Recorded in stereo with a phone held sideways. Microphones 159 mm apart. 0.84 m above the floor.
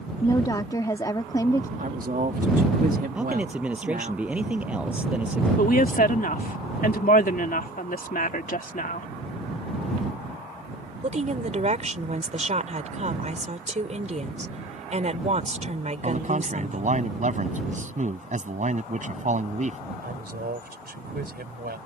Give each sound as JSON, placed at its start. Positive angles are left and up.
{"t": 0.2, "sound": "a woman speaking", "side_deg": 25}
{"t": 1.8, "sound": "a woman speaking", "side_deg": -60}
{"t": 3.1, "sound": "a man speaking", "side_deg": -5}
{"t": 5.6, "sound": "a woman speaking", "side_deg": 60}
{"t": 11.0, "sound": "a woman speaking", "side_deg": -45}
{"t": 16.0, "sound": "a man speaking", "side_deg": -50}
{"t": 20.0, "sound": "a woman speaking", "side_deg": -75}